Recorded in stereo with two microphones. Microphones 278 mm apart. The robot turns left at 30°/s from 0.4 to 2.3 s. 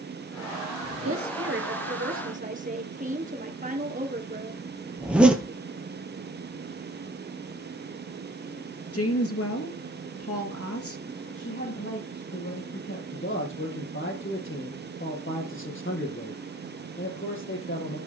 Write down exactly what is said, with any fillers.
This spirit of perverseness, I say, came to my final overthrow. Jane as well? Paul asked. She hadn't liked the way we kept the dogs working five to a team, while a five to six hundred weight. And of course they fell on the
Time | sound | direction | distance
1.0 | a woman speaking | 110° right | 3 m
5.0 | a zipper | 5° right (ahead or behind) | 2 m
8.9 | a woman speaking | 55° left (ahead or behind) | 2.5 m
11.3 | a woman speaking | 50° left (ahead or behind) | 5.5 m
13.1 | a man speaking | 45° left (ahead or behind) | 4.5 m